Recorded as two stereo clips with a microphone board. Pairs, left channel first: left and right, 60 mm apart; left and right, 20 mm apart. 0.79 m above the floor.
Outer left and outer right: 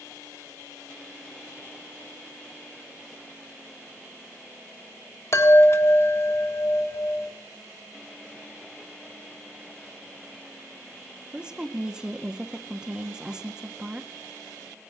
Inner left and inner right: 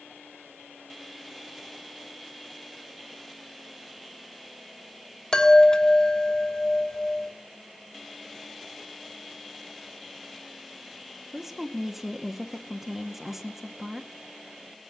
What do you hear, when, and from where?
5.3 s a chime: 50° left (ahead or behind), 3 m
11.3 s a woman speaking: 15° right (ahead or behind), 1.2 m